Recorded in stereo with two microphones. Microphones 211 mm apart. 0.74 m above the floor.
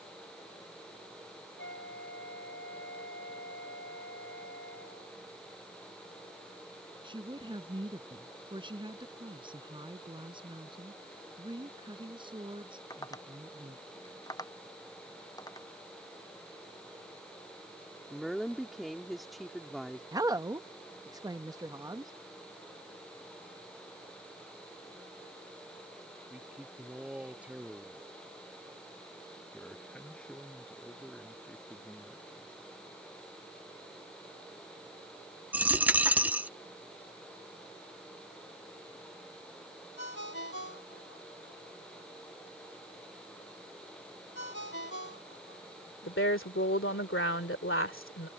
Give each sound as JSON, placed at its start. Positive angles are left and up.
{"t": 1.6, "sound": "a flute", "side_deg": 70}
{"t": 7.0, "sound": "a woman speaking", "side_deg": -25}
{"t": 12.9, "sound": "tapping", "side_deg": 15}
{"t": 18.1, "sound": "a woman speaking", "side_deg": 0}
{"t": 20.1, "sound": "a woman speaking", "side_deg": -15}
{"t": 26.3, "sound": "a man speaking", "side_deg": -5}
{"t": 29.5, "sound": "a man speaking", "side_deg": 5}
{"t": 35.5, "sound": "a dropped coin", "side_deg": -5}
{"t": 40.0, "sound": "a ringtone", "side_deg": 85}
{"t": 46.0, "sound": "a woman speaking", "side_deg": 75}